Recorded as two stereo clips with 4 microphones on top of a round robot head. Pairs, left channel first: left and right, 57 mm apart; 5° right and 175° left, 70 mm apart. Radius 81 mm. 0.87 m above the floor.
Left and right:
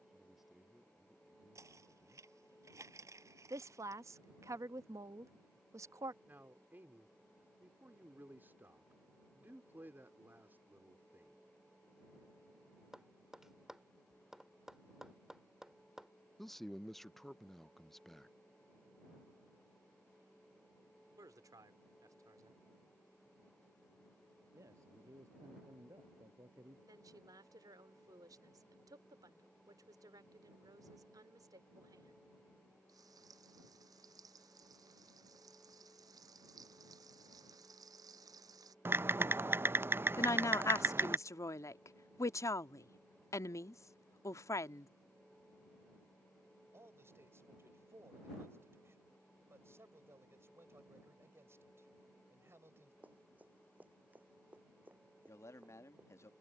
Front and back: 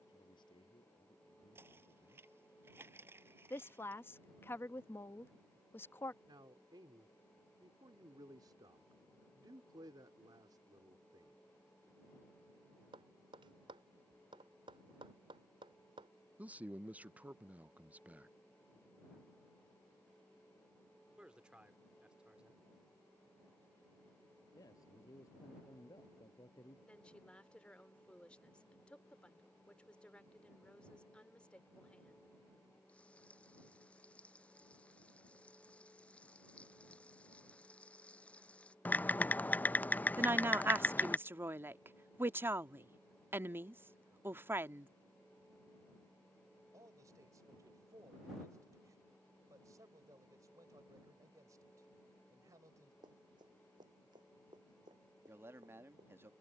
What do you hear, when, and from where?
0.1 s a man speaking: 5° right
1.6 s knocking: 120° right
3.5 s a woman speaking: 60° right
6.3 s a man speaking: 145° right
12.9 s tapping: 175° right
16.4 s a man speaking: 170° left
21.2 s a man speaking: 105° right
24.5 s a man speaking: 50° right
26.9 s a woman speaking: 80° right
32.9 s frying: 80° right
38.9 s typing on a keyboard: 60° right
40.2 s a woman speaking: 120° left
46.7 s a man speaking: 135° right
53.0 s running footsteps: 155° right; by 56.1 s 150° right
55.3 s a man speaking: 120° left